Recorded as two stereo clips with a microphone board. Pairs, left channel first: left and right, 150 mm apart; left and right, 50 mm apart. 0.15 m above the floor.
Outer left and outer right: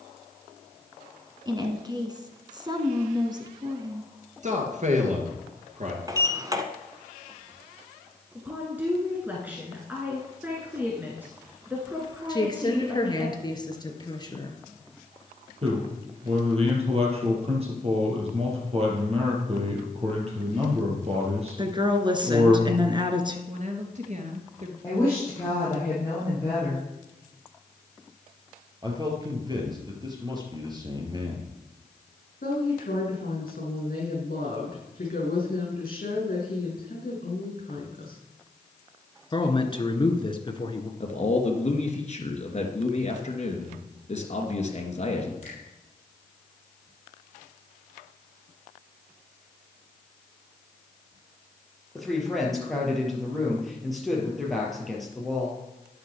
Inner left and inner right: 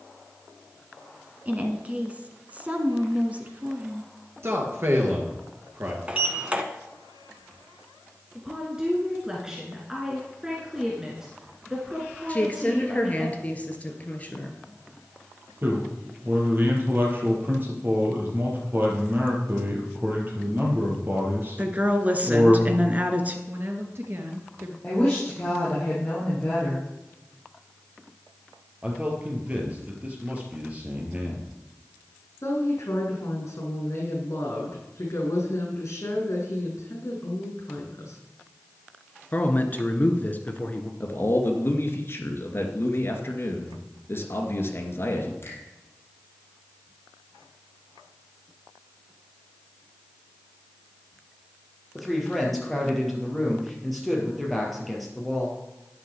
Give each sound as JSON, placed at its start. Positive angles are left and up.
{"t": 1.4, "sound": "a woman speaking", "side_deg": -30, "distance_m": 1.5}
{"t": 4.4, "sound": "a man speaking", "side_deg": -55, "distance_m": 3.0}
{"t": 6.1, "sound": "a sliding door", "side_deg": -25, "distance_m": 1.3}
{"t": 8.3, "sound": "a woman speaking", "side_deg": -10, "distance_m": 2.0}
{"t": 12.3, "sound": "a woman speaking", "side_deg": 30, "distance_m": 2.5}
{"t": 15.6, "sound": "a man speaking", "side_deg": -40, "distance_m": 4.5}
{"t": 21.6, "sound": "a woman speaking", "side_deg": -30, "distance_m": 1.9}
{"t": 23.5, "sound": "a woman speaking", "side_deg": -50, "distance_m": 3.0}
{"t": 24.8, "sound": "a woman speaking", "side_deg": 20, "distance_m": 5.0}
{"t": 28.8, "sound": "a man speaking", "side_deg": -25, "distance_m": 3.0}
{"t": 32.4, "sound": "a woman speaking", "side_deg": 65, "distance_m": 6.5}
{"t": 39.3, "sound": "a man speaking", "side_deg": 35, "distance_m": 1.6}
{"t": 41.0, "sound": "a man speaking", "side_deg": 45, "distance_m": 2.5}
{"t": 45.4, "sound": "a finger snap", "side_deg": 50, "distance_m": 3.5}
{"t": 52.0, "sound": "a woman speaking", "side_deg": 0, "distance_m": 4.0}